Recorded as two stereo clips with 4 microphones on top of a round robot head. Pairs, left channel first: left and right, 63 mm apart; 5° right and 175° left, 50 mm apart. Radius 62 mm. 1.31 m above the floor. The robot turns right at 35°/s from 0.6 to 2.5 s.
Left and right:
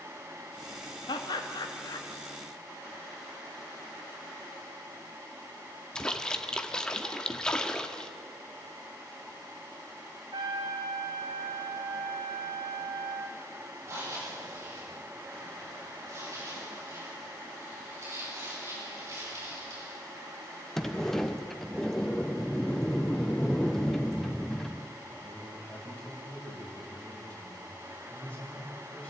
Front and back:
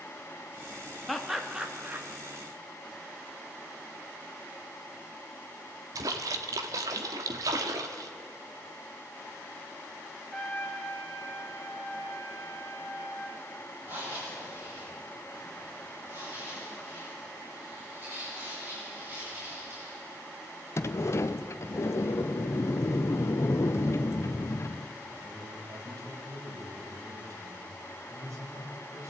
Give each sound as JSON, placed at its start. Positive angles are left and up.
{"t": 1.1, "sound": "laughter", "azimuth_deg": 85, "distance_m": 2.5}
{"t": 6.0, "sound": "a splash", "azimuth_deg": 170, "distance_m": 1.4}
{"t": 10.3, "sound": "a trumpet", "azimuth_deg": -90, "distance_m": 2.5}
{"t": 13.8, "sound": "breathing", "azimuth_deg": -130, "distance_m": 9.5}
{"t": 20.8, "sound": "a sliding door", "azimuth_deg": 5, "distance_m": 0.8}
{"t": 25.2, "sound": "a man speaking", "azimuth_deg": 160, "distance_m": 6.5}